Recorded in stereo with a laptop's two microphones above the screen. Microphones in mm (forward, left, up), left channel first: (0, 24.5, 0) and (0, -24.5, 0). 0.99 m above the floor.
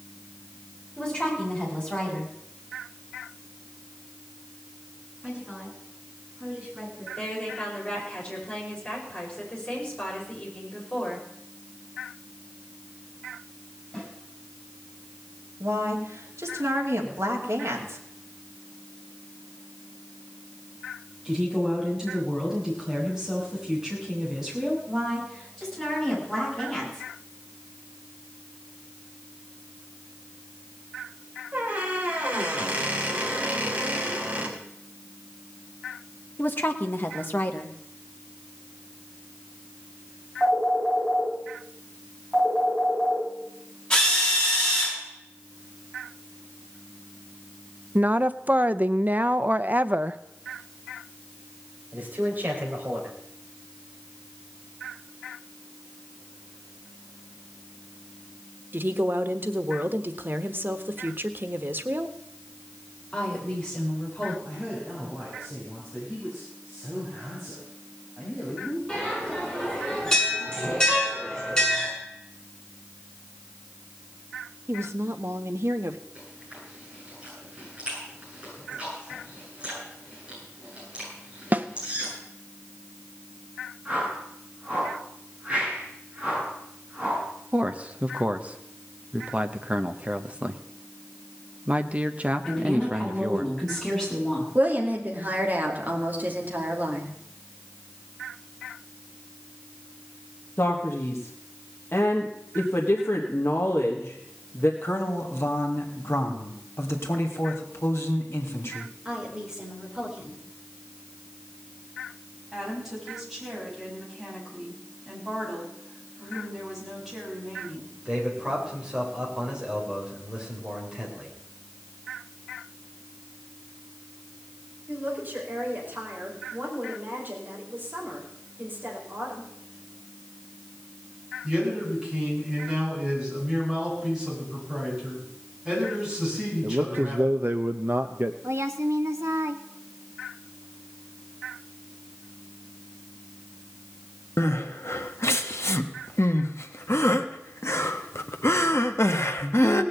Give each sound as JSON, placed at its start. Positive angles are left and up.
{"t": 1.0, "sound": "a woman speaking", "side_deg": 15, "distance_m": 6.0}
{"t": 5.2, "sound": "a woman speaking", "side_deg": -15, "distance_m": 10.0}
{"t": 7.2, "sound": "a woman speaking", "side_deg": 20, "distance_m": 5.0}
{"t": 13.9, "sound": "a snare drum", "side_deg": 15, "distance_m": 9.5}
{"t": 15.6, "sound": "a woman speaking", "side_deg": -70, "distance_m": 2.5}
{"t": 21.2, "sound": "a woman speaking", "side_deg": -10, "distance_m": 6.0}
{"t": 24.9, "sound": "a woman speaking", "side_deg": 5, "distance_m": 8.0}
{"t": 31.5, "sound": "a squeak", "side_deg": -30, "distance_m": 2.5}
{"t": 36.4, "sound": "a woman speaking", "side_deg": 45, "distance_m": 1.2}
{"t": 40.4, "sound": "a phone ringing", "side_deg": 0, "distance_m": 6.0}
{"t": 43.9, "sound": "a drill", "side_deg": 15, "distance_m": 6.5}
{"t": 48.0, "sound": "a woman speaking", "side_deg": -35, "distance_m": 0.6}
{"t": 51.9, "sound": "a man speaking", "side_deg": -40, "distance_m": 3.5}
{"t": 58.7, "sound": "a woman speaking", "side_deg": -45, "distance_m": 1.4}
{"t": 63.1, "sound": "a woman speaking", "side_deg": 20, "distance_m": 5.5}
{"t": 64.5, "sound": "a man speaking", "side_deg": -5, "distance_m": 5.0}
{"t": 68.9, "sound": "a bell", "side_deg": 15, "distance_m": 8.0}
{"t": 70.9, "sound": "a violin", "side_deg": -5, "distance_m": 6.5}
{"t": 74.7, "sound": "a woman speaking", "side_deg": -65, "distance_m": 1.1}
{"t": 76.2, "sound": "chewing", "side_deg": -25, "distance_m": 8.5}
{"t": 81.5, "sound": "a snare drum", "side_deg": -35, "distance_m": 0.6}
{"t": 83.8, "sound": "a whoosh", "side_deg": -20, "distance_m": 7.5}
{"t": 87.5, "sound": "a man speaking", "side_deg": -30, "distance_m": 0.9}
{"t": 92.5, "sound": "a woman speaking", "side_deg": 5, "distance_m": 7.5}
{"t": 94.5, "sound": "a woman speaking", "side_deg": -40, "distance_m": 2.5}
{"t": 100.6, "sound": "a man speaking", "side_deg": 50, "distance_m": 1.5}
{"t": 104.8, "sound": "a man speaking", "side_deg": 65, "distance_m": 2.5}
{"t": 109.0, "sound": "a woman speaking", "side_deg": -10, "distance_m": 4.0}
{"t": 112.5, "sound": "a woman speaking", "side_deg": -5, "distance_m": 5.5}
{"t": 118.0, "sound": "a man speaking", "side_deg": -15, "distance_m": 3.5}
{"t": 124.9, "sound": "a woman speaking", "side_deg": -40, "distance_m": 5.0}
{"t": 131.4, "sound": "a man speaking", "side_deg": -10, "distance_m": 9.0}
{"t": 136.6, "sound": "a man speaking", "side_deg": -50, "distance_m": 0.5}
{"t": 138.4, "sound": "a woman speaking", "side_deg": -70, "distance_m": 1.3}
{"t": 144.4, "sound": "crying", "side_deg": 60, "distance_m": 0.8}